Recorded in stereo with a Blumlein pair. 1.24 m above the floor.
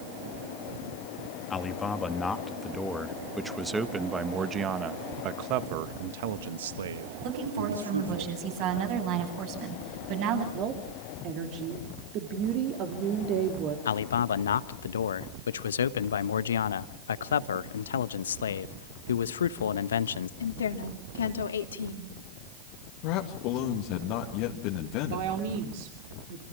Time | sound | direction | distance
1.5 | a man speaking | 20° left | 2.5 m
7.2 | a woman speaking | 45° right | 9 m
10.5 | a woman speaking | 40° right | 3 m
13.8 | a man speaking | 65° left | 1.2 m
20.4 | a woman speaking | 70° left | 3 m
23.0 | a man speaking | 40° left | 2 m
25.1 | a woman speaking | 50° right | 3 m